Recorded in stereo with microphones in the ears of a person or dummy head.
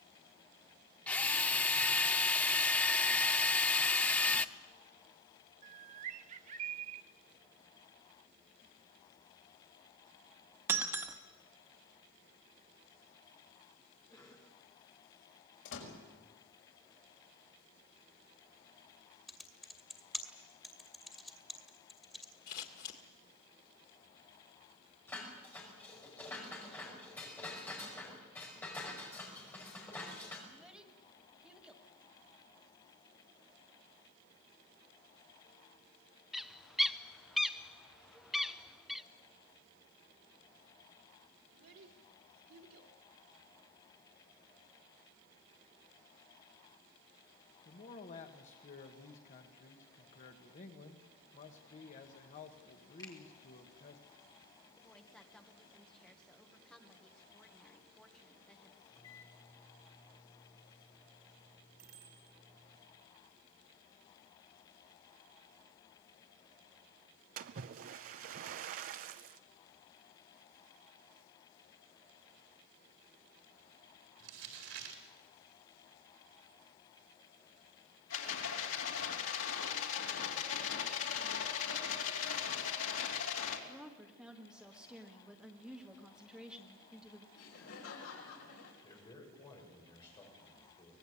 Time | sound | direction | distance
1.1 | a drill | 10° left (ahead or behind) | 0.8 m
5.6 | a bird | 45° right (ahead or behind) | 0.8 m
10.7 | breaking glass | 15° right (ahead or behind) | 1.4 m
14.1 | a cough | 20° left (ahead or behind) | 2.5 m
15.7 | a door slam | 70° left (ahead or behind) | 5.5 m
19.3 | typing on a keyboard | centre (ahead or behind) | 1.4 m
22.5 | scissors | 50° left (ahead or behind) | 2.0 m
25.1 | dishes clattering | 15° left (ahead or behind) | 5.5 m
30.5 | a child speaking | 5° right (ahead or behind) | 1.4 m
36.3 | a bird | centre (ahead or behind) | 0.5 m
41.5 | a child speaking | 75° right (ahead or behind) | 3.5 m
47.6 | a man speaking | 45° left (ahead or behind) | 1.8 m
53.0 | a finger snap | 25° left (ahead or behind) | 2.5 m
54.8 | a woman speaking | 10° left (ahead or behind) | 1.9 m
58.9 | a microwave | 30° left (ahead or behind) | 3.5 m
61.8 | a bicycle bell | 75° right (ahead or behind) | 4 m
67.4 | a splash | 50° right (ahead or behind) | 0.6 m
74.2 | crumpling | 85° right | 4 m
78.1 | a rattle | 80° left | 3 m
83.7 | a woman speaking | centre (ahead or behind) | 2 m
87.3 | laughter | 85° left | 3.5 m
88.8 | a man speaking | 25° left (ahead or behind) | 6.5 m